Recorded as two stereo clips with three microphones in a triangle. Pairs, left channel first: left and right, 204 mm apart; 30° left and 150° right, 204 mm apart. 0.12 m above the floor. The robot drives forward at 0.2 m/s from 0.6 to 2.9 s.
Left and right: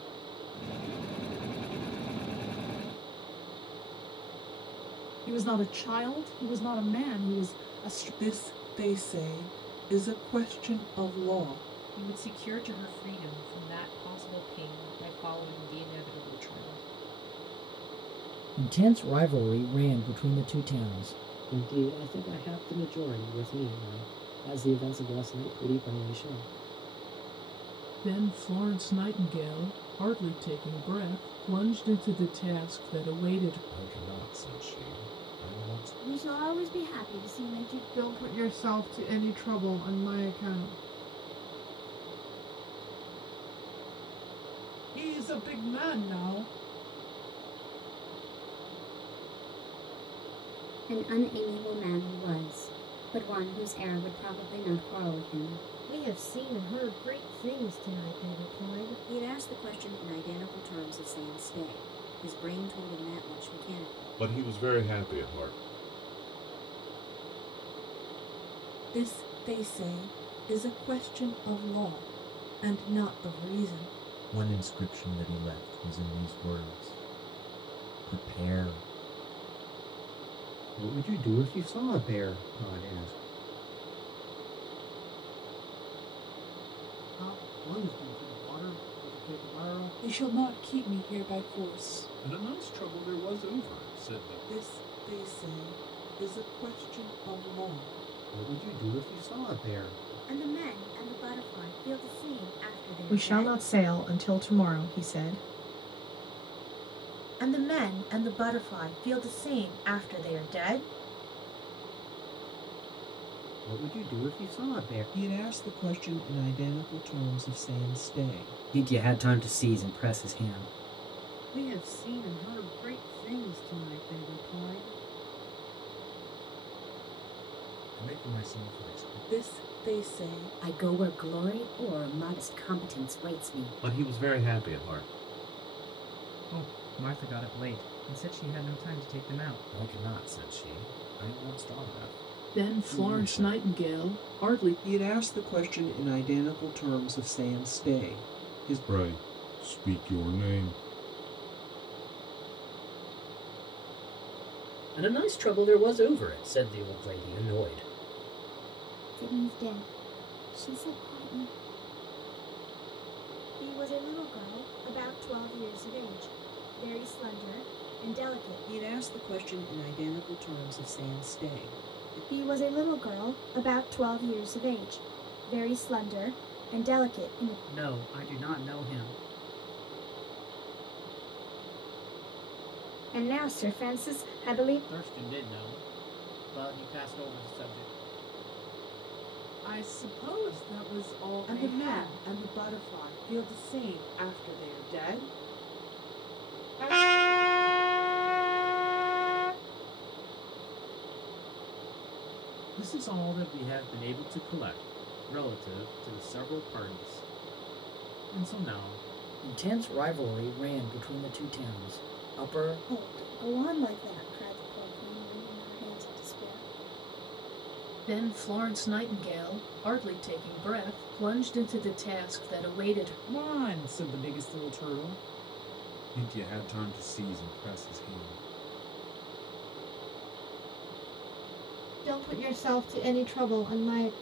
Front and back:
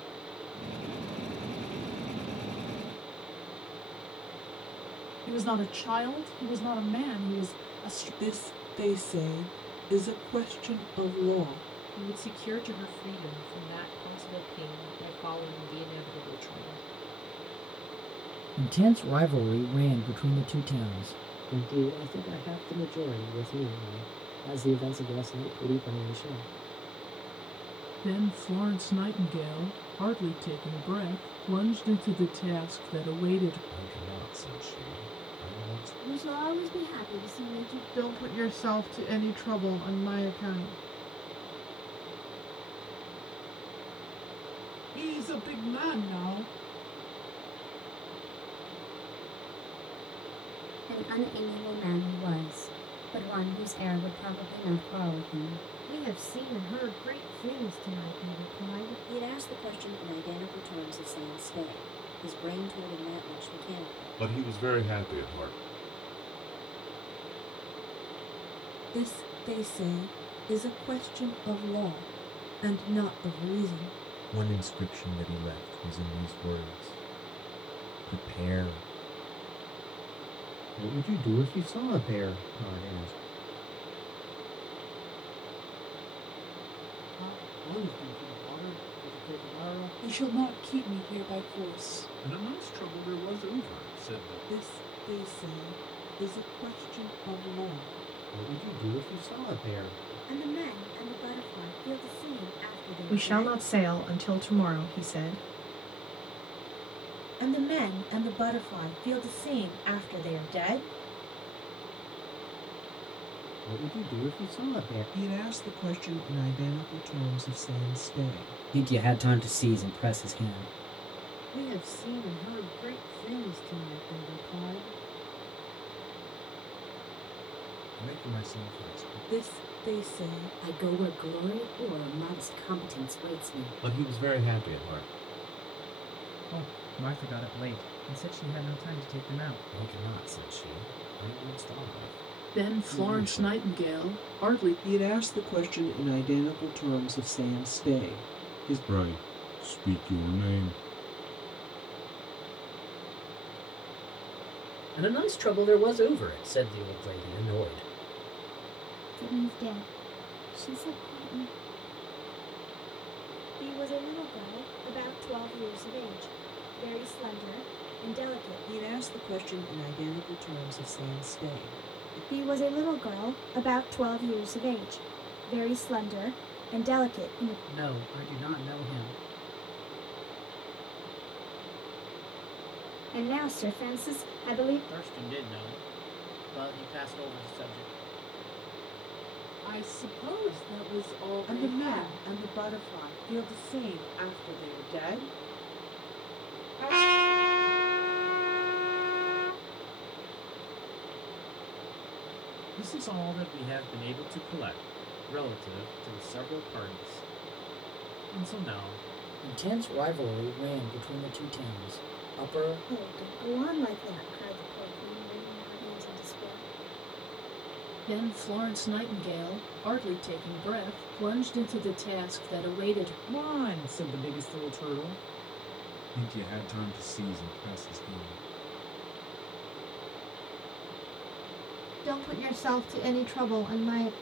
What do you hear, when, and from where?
5.3 s a woman speaking: 125° left, 1.5 m
8.2 s a woman speaking: 140° right, 1.2 m
12.0 s a woman speaking: 65° left, 1.8 m
18.6 s a man speaking: 75° right, 1.6 m
21.5 s a man speaking: 145° left, 1.6 m
28.0 s a woman speaking: 85° right, 1.5 m
33.7 s a man speaking: 125° left, 2 m
36.0 s a woman speaking: 155° left, 1.5 m
38.0 s a woman speaking: 50° right, 1.2 m
45.0 s a woman speaking: 60° left, 1.6 m
50.9 s a woman speaking: 105° left, 1.5 m
55.9 s a woman speaking: 75° right, 1.3 m
59.1 s a woman speaking: 165° left, 1.4 m
64.2 s a man speaking: 85° left, 1.2 m
68.9 s a woman speaking: 95° left, 1.5 m
74.3 s a man speaking: 50° left, 1.3 m
80.8 s a man speaking: 145° left, 2 m
87.2 s a man speaking: 45° left, 1.4 m
90.0 s a woman speaking: 80° left, 1.3 m
92.2 s a man speaking: 135° left, 2.0 m
94.5 s a woman speaking: 125° right, 1.7 m
98.3 s a man speaking: 145° right, 1.6 m
100.3 s a woman speaking: 165° right, 1.5 m
103.1 s a woman speaking: 110° left, 1.6 m
107.4 s a woman speaking: straight behind, 1.9 m
113.7 s a man speaking: 20° left, 1.4 m
115.1 s a woman speaking: 125° left, 2 m
118.7 s a man speaking: 170° left, 1.9 m
121.5 s a woman speaking: 115° left, 1.7 m
128.0 s a man speaking: 90° left, 1.6 m
129.3 s a woman speaking: 85° left, 1.4 m
130.6 s a woman speaking: straight behind, 1.3 m
133.8 s a man speaking: 160° right, 1.8 m
136.5 s a man speaking: 50° right, 1.5 m
139.7 s a man speaking: 140° right, 1.2 m
142.6 s a woman speaking: 120° left, 1.4 m
144.8 s a woman speaking: 50° left, 1.2 m
148.9 s a man speaking: 115° right, 1.6 m
155.0 s a man speaking: 85° left, 1.3 m
159.2 s a woman speaking: 75° right, 1.1 m
163.6 s a woman speaking: 50° left, 1.5 m
168.7 s a woman speaking: 115° left, 1.9 m
172.3 s a woman speaking: 110° right, 1.1 m
177.7 s a man speaking: 165° left, 1.7 m
183.1 s a woman speaking: 95° left, 1.7 m
184.9 s a man speaking: 120° left, 1.1 m
189.6 s a woman speaking: 140° right, 1.5 m
191.5 s a woman speaking: 70° left, 1.1 m
196.8 s a trumpet: straight behind, 1.4 m
202.8 s a man speaking: 145° left, 1.1 m
209.4 s a man speaking: 165° right, 1.2 m
212.9 s a woman speaking: 110° left, 1.4 m
218.1 s a woman speaking: 175° right, 2.0 m
223.3 s a woman speaking: 135° left, 1.8 m
226.1 s a man speaking: 160° left, 2 m
232.1 s a woman speaking: 80° right, 1.2 m